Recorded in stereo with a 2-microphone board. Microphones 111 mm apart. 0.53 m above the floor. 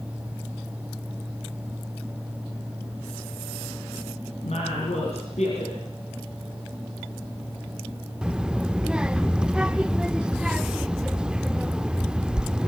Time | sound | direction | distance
4.4 | a woman speaking | 85° left | 6 m
8.2 | a child speaking | 10° right (ahead or behind) | 0.5 m